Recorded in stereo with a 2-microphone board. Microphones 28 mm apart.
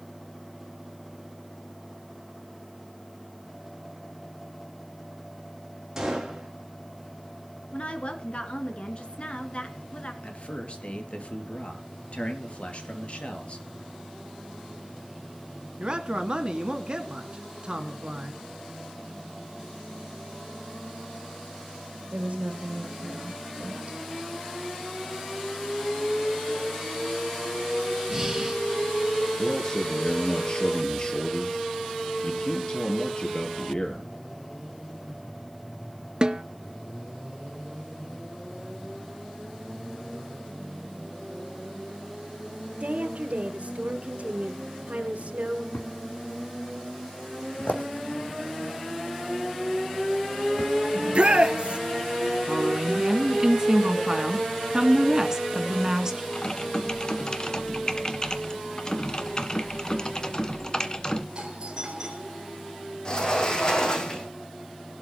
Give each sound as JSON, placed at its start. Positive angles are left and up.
{"t": 6.0, "sound": "a gunshot", "side_deg": -20, "distance_m": 5.0}
{"t": 7.7, "sound": "a woman speaking", "side_deg": 45, "distance_m": 1.9}
{"t": 10.2, "sound": "a man speaking", "side_deg": 50, "distance_m": 3.0}
{"t": 15.8, "sound": "a man speaking", "side_deg": -40, "distance_m": 2.0}
{"t": 22.1, "sound": "a woman speaking", "side_deg": -60, "distance_m": 3.0}
{"t": 28.1, "sound": "breathing", "side_deg": -15, "distance_m": 3.5}
{"t": 29.4, "sound": "a man speaking", "side_deg": 30, "distance_m": 3.0}
{"t": 36.2, "sound": "a snare drum", "side_deg": -30, "distance_m": 0.6}
{"t": 42.8, "sound": "a woman speaking", "side_deg": -65, "distance_m": 2.5}
{"t": 45.7, "sound": "a thud", "side_deg": 85, "distance_m": 2.0}
{"t": 50.9, "sound": "a shout", "side_deg": -45, "distance_m": 2.5}
{"t": 52.5, "sound": "a woman speaking", "side_deg": -25, "distance_m": 2.0}
{"t": 56.3, "sound": "typing on a keyboard", "side_deg": 30, "distance_m": 1.4}
{"t": 61.4, "sound": "a doorbell", "side_deg": -35, "distance_m": 4.0}
{"t": 63.0, "sound": "a sliding door", "side_deg": 30, "distance_m": 2.5}